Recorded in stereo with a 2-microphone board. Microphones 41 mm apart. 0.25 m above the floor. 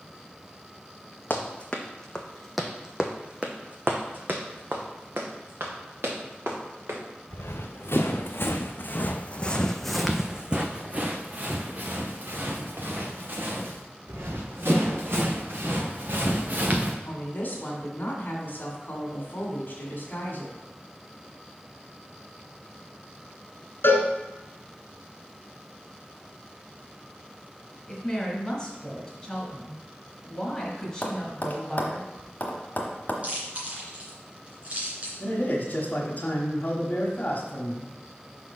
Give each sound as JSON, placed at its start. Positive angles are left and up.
{"t": 1.3, "sound": "running footsteps", "side_deg": 40, "distance_m": 1.2}
{"t": 7.3, "sound": "running footsteps", "side_deg": 80, "distance_m": 1.3}
{"t": 14.1, "sound": "running footsteps", "side_deg": -60, "distance_m": 3.0}
{"t": 17.1, "sound": "a woman speaking", "side_deg": 45, "distance_m": 2.0}
{"t": 23.8, "sound": "a cowbell", "side_deg": 65, "distance_m": 1.1}
{"t": 27.9, "sound": "a woman speaking", "side_deg": 15, "distance_m": 1.6}
{"t": 31.0, "sound": "tapping", "side_deg": 45, "distance_m": 1.1}
{"t": 33.2, "sound": "chewing", "side_deg": -30, "distance_m": 2.5}
{"t": 35.2, "sound": "a man speaking", "side_deg": 40, "distance_m": 1.2}